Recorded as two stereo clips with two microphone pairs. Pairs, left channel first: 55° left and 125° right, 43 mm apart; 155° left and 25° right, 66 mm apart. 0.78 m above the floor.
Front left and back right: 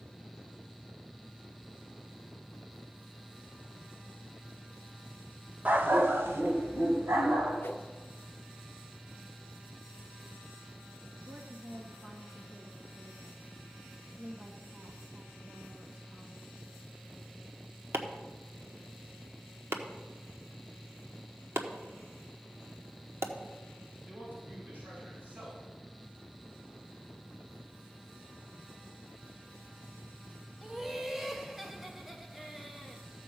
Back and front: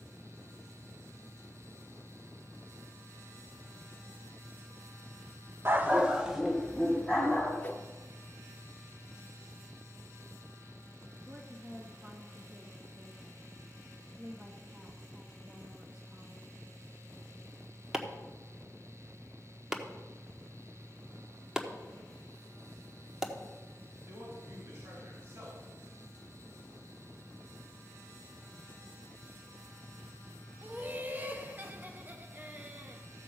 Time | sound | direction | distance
5.7 | a dog barking | 75° right | 0.7 m
7.6 | a whoosh | 90° left | 0.6 m
11.3 | a woman speaking | 95° right | 1.1 m
17.9 | chopping | 105° right | 0.9 m
24.1 | a man speaking | 80° right | 5.5 m
30.6 | laughter | 45° right | 0.9 m